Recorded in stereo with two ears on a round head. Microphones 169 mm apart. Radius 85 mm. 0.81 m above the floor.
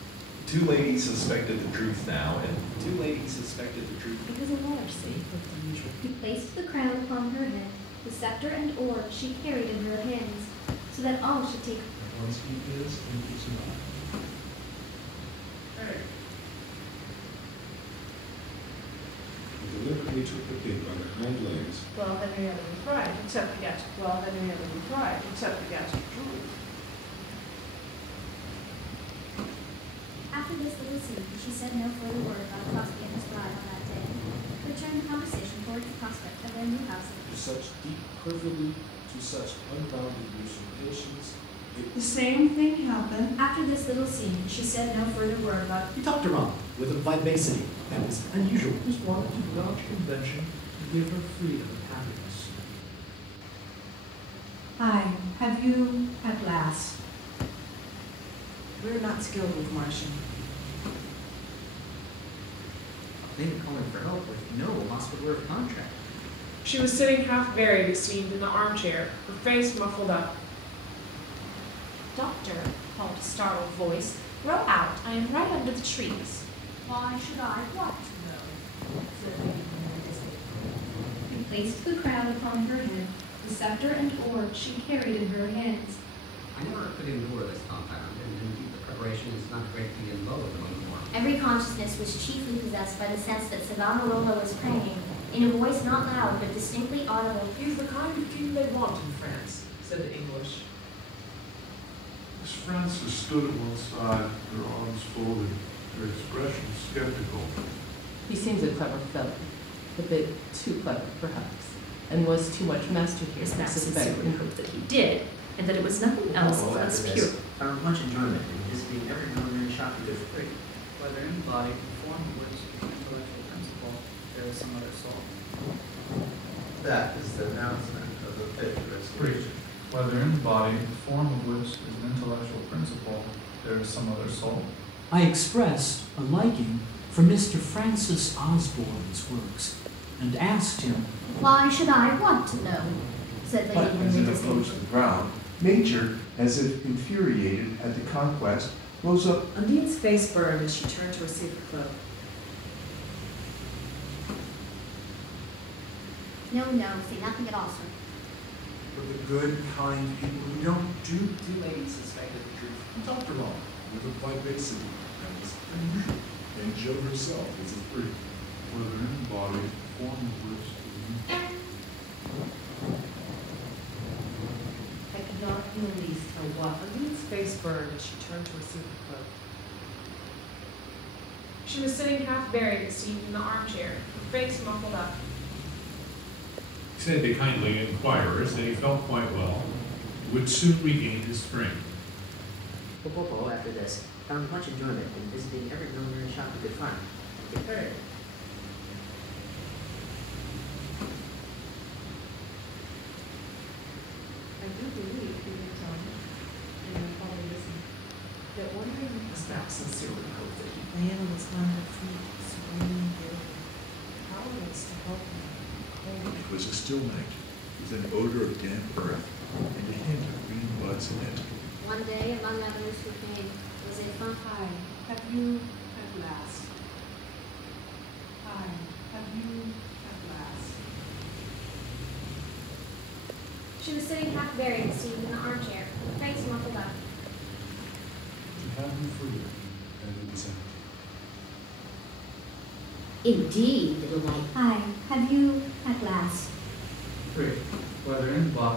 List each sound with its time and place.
0.4 s a man speaking: 50° left (ahead or behind), 1.7 m
2.7 s a man speaking: centre (ahead or behind), 0.7 m
4.3 s a woman speaking: 20° left (ahead or behind), 0.5 m
6.0 s a woman speaking: 35° left (ahead or behind), 0.9 m
12.0 s a man speaking: 40° left (ahead or behind), 1.8 m
15.8 s a man speaking: 70° left (ahead or behind), 2 m
19.6 s a man speaking: 65° left (ahead or behind), 1.7 m
22.0 s a woman speaking: 5° left (ahead or behind), 0.9 m
24.0 s a woman speaking: 20° left (ahead or behind), 0.7 m
30.3 s a woman speaking: 10° right (ahead or behind), 0.6 m
37.3 s a man speaking: 25° left (ahead or behind), 0.7 m
42.0 s a woman speaking: 50° left (ahead or behind), 1.2 m
43.4 s a woman speaking: 60° left (ahead or behind), 1.5 m
46.0 s a man speaking: centre (ahead or behind), 0.8 m
48.9 s a man speaking: 25° right (ahead or behind), 0.6 m
54.8 s a woman speaking: 40° right (ahead or behind), 1.1 m
58.8 s a woman speaking: centre (ahead or behind), 0.9 m
63.2 s a man speaking: 50° left (ahead or behind), 0.6 m
66.7 s a woman speaking: 35° left (ahead or behind), 0.8 m
72.2 s a woman speaking: 25° left (ahead or behind), 0.8 m
76.9 s a woman speaking: 30° left (ahead or behind), 1.7 m
81.3 s a woman speaking: 50° left (ahead or behind), 1.7 m
86.5 s a man speaking: 70° left (ahead or behind), 2 m
91.1 s a woman speaking: 50° left (ahead or behind), 1.4 m
97.6 s a woman speaking: 65° left (ahead or behind), 1.2 m
102.4 s a man speaking: 40° left (ahead or behind), 2 m
108.3 s a woman speaking: 15° left (ahead or behind), 0.6 m
113.4 s a woman speaking: 45° right (ahead or behind), 0.6 m
116.3 s a man speaking: 35° left (ahead or behind), 1.5 m
120.3 s a man speaking: 55° right (ahead or behind), 0.7 m
126.8 s a man speaking: 25° left (ahead or behind), 1.5 m
129.2 s a man speaking: 65° left (ahead or behind), 1.9 m
135.1 s a man speaking: centre (ahead or behind), 0.6 m
141.4 s a woman speaking: 15° right (ahead or behind), 0.5 m
143.7 s a man speaking: 15° left (ahead or behind), 0.8 m
149.6 s a woman speaking: 50° left (ahead or behind), 1.0 m
156.5 s a woman speaking: 10° right (ahead or behind), 0.5 m
159.0 s a man speaking: 55° left (ahead or behind), 1.6 m
161.3 s a man speaking: 70° left (ahead or behind), 1.3 m
162.9 s a man speaking: 60° left (ahead or behind), 1.0 m
167.9 s a man speaking: 5° right (ahead or behind), 0.7 m
171.3 s a violin: 25° left (ahead or behind), 0.7 m
175.1 s a woman speaking: 35° left (ahead or behind), 1.7 m
176.8 s a woman speaking: 5° left (ahead or behind), 0.6 m
181.7 s a woman speaking: 5° left (ahead or behind), 1.1 m
187.0 s a man speaking: 40° left (ahead or behind), 1.2 m
193.0 s a man speaking: 45° left (ahead or behind), 0.9 m
197.7 s a man speaking: 40° left (ahead or behind), 0.7 m
204.6 s a woman speaking: 5° left (ahead or behind), 0.9 m
209.3 s a woman speaking: 50° left (ahead or behind), 1.3 m
210.9 s a woman speaking: 35° left (ahead or behind), 0.8 m
216.4 s a man speaking: 50° left (ahead or behind), 0.6 m
221.8 s a woman speaking: 55° left (ahead or behind), 1.1 m
224.4 s a woman speaking: 35° right (ahead or behind), 0.6 m
228.4 s a woman speaking: 40° left (ahead or behind), 2 m
233.8 s a woman speaking: 30° left (ahead or behind), 0.6 m
238.6 s a man speaking: 15° left (ahead or behind), 1.2 m
243.2 s a woman speaking: 65° left (ahead or behind), 1.7 m
244.6 s a woman speaking: 20° right (ahead or behind), 0.6 m
247.3 s a man speaking: 40° left (ahead or behind), 1.6 m